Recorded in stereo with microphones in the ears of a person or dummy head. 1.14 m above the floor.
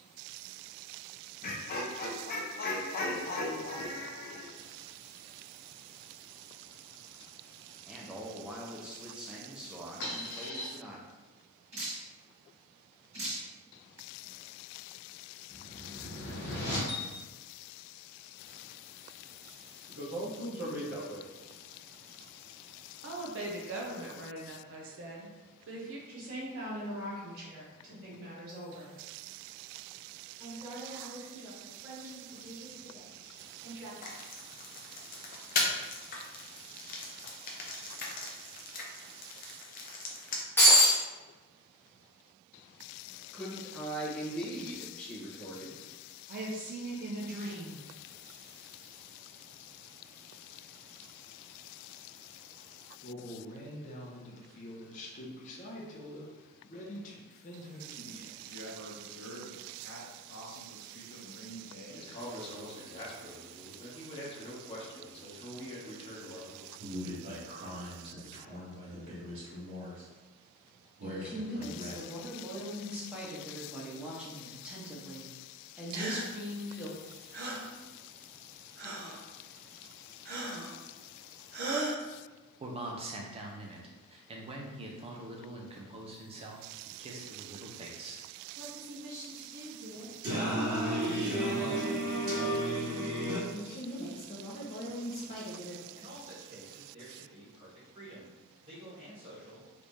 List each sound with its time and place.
1.4 s laughter: 45° left (ahead or behind), 0.7 m
7.9 s a man speaking: 5° right (ahead or behind), 0.6 m
10.0 s a dropped coin: 65° left (ahead or behind), 1.1 m
11.7 s dripping: 30° right (ahead or behind), 1.7 m
15.5 s a whoosh: 45° left (ahead or behind), 1.2 m
16.9 s a chime: 75° left (ahead or behind), 1.0 m
19.9 s a man speaking: 50° right (ahead or behind), 0.9 m
23.0 s a woman speaking: 60° right (ahead or behind), 0.8 m
26.1 s a woman speaking: 45° right (ahead or behind), 1.8 m
30.4 s a woman speaking: 10° right (ahead or behind), 1.3 m
34.0 s frying: 40° left (ahead or behind), 0.6 m
40.6 s breaking glass: 15° left (ahead or behind), 0.7 m
43.3 s a man speaking: 5° left (ahead or behind), 0.7 m
46.3 s a woman speaking: 45° right (ahead or behind), 0.5 m
53.0 s a man speaking: 45° left (ahead or behind), 0.7 m
58.4 s a man speaking: 55° left (ahead or behind), 0.8 m
61.9 s a man speaking: 30° left (ahead or behind), 1.2 m
66.8 s a man speaking: 65° right (ahead or behind), 1.9 m
71.0 s a woman speaking: 5° right (ahead or behind), 0.9 m
75.9 s a gasp: 50° right (ahead or behind), 0.7 m
82.6 s a man speaking: 25° right (ahead or behind), 0.5 m
88.6 s a woman speaking: 60° right (ahead or behind), 0.7 m
90.2 s singing: 40° right (ahead or behind), 2.0 m
93.5 s a woman speaking: 35° left (ahead or behind), 0.6 m
95.9 s a man speaking: 35° right (ahead or behind), 1.6 m